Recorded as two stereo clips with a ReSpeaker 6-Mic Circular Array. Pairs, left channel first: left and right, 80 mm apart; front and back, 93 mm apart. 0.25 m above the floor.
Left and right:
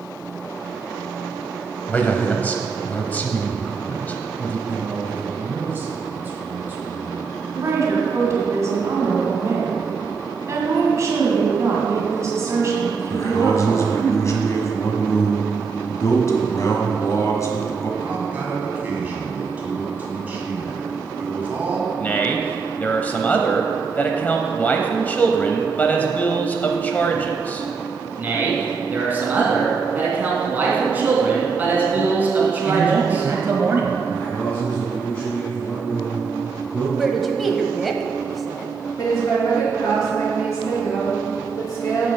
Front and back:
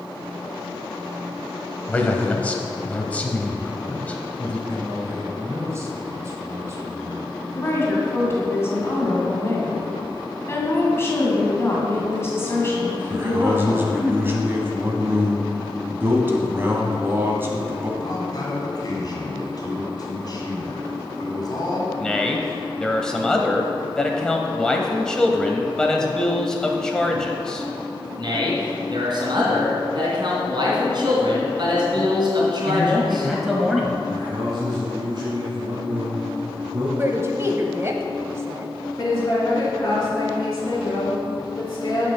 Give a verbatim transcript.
Vai ragazzi, ragazzini, writer quoted is an honorable man, and I am sure you would not make this assertion. The houses are usually of one room, built of round logs with a compound occasion to a machinery. But with all... Nay, there are some other that account wife and children but as bills of charges. Nay, there are some other that account wife and children but as bills of charges. At the morning. Where did you meet her, Dick? He said. It is by what it costs, I may say, though, but still.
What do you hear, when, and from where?
1.9 s a man speaking: 55° left, 1.0 m
4.7 s a man speaking: 140° right, 1.8 m
7.5 s a woman speaking: 55° right, 2 m
13.1 s a man speaking: 120° left, 1.6 m
18.0 s a man speaking: 25° right, 2 m
22.0 s a man speaking: 70° left, 1.0 m
28.2 s a man speaking: 155° right, 2.5 m
32.7 s a man speaking: 95° right, 1.1 m
34.1 s a man speaking: 165° left, 2.0 m
37.0 s a woman speaking: straight behind, 1.0 m
39.0 s a woman speaking: 50° left, 3.5 m